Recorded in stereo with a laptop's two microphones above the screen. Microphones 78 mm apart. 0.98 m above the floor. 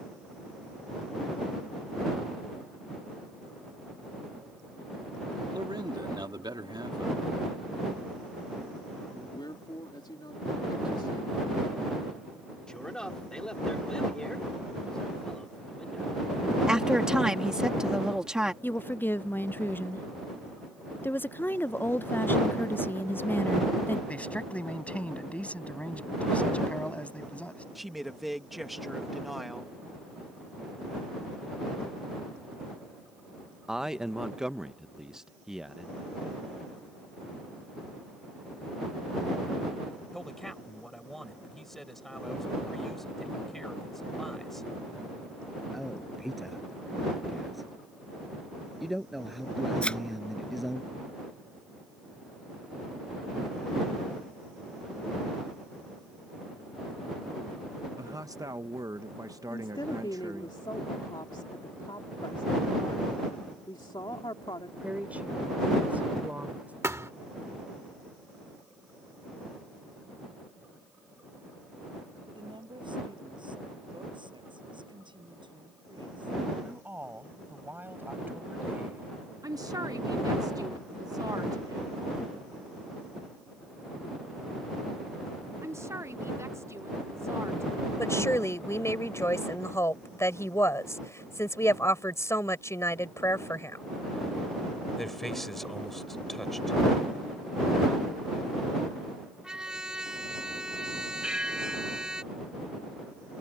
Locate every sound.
5.5 s a man speaking: 65° right (ahead or behind)
9.1 s a man speaking: 70° left (ahead or behind)
12.7 s a man speaking: 10° left (ahead or behind)
16.7 s a woman speaking: 10° right (ahead or behind)
18.6 s a woman speaking: 25° left (ahead or behind)
24.1 s a man speaking: 15° left (ahead or behind)
27.8 s a man speaking: centre (ahead or behind)
33.7 s a man speaking: 5° right (ahead or behind)
40.1 s a man speaking: 5° left (ahead or behind)
45.7 s a man speaking: centre (ahead or behind)
49.8 s a thud: 10° left (ahead or behind)
58.0 s a man speaking: 50° right (ahead or behind)
59.5 s a woman speaking: 75° left (ahead or behind)
64.8 s a woman speaking: 20° right (ahead or behind)
66.8 s a thud: 35° right (ahead or behind)
72.3 s a woman speaking: 90° right
76.6 s a woman speaking: 25° right (ahead or behind)
79.4 s a woman speaking: 50° right (ahead or behind)
85.6 s a woman speaking: 35° right (ahead or behind)
88.0 s a woman speaking: 35° left (ahead or behind)
95.0 s a man speaking: 5° left (ahead or behind)
99.4 s a trumpet: 10° right (ahead or behind)
101.2 s a bell: 10° right (ahead or behind)